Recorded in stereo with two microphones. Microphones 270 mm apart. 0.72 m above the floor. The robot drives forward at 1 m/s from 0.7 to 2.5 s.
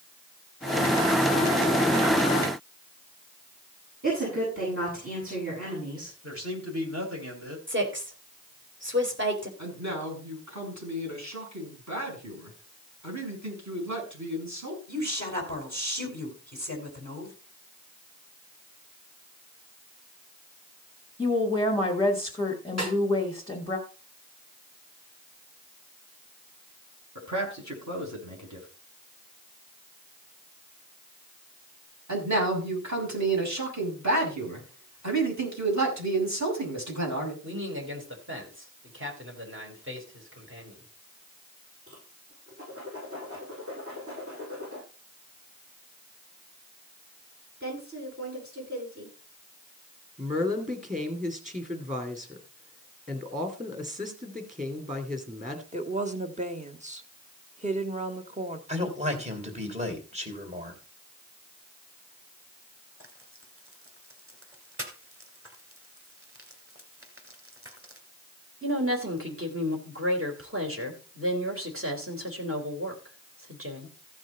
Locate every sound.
4.0 s a woman speaking: 50° right (ahead or behind), 7 m
6.2 s a man speaking: 55° right (ahead or behind), 5 m
7.7 s a woman speaking: 40° right (ahead or behind), 3.5 m
9.6 s a man speaking: 80° right, 6 m
14.9 s a woman speaking: 75° right (ahead or behind), 4.5 m
21.2 s a woman speaking: 10° left (ahead or behind), 2.5 m
22.8 s a snare drum: 60° right (ahead or behind), 8 m
27.1 s a man speaking: 80° right, 5 m
32.1 s a man speaking: 80° right, 5.5 m
37.4 s a man speaking: 45° right (ahead or behind), 4 m
41.9 s a whoosh: 50° right (ahead or behind), 8 m
47.6 s a woman speaking: 50° right (ahead or behind), 8.5 m
50.2 s a woman speaking: 30° right (ahead or behind), 2.5 m
55.7 s a woman speaking: 25° right (ahead or behind), 1.4 m
58.7 s a man speaking: 25° right (ahead or behind), 3 m
63.0 s frying: 50° right (ahead or behind), 2.5 m
68.6 s a woman speaking: 50° right (ahead or behind), 3 m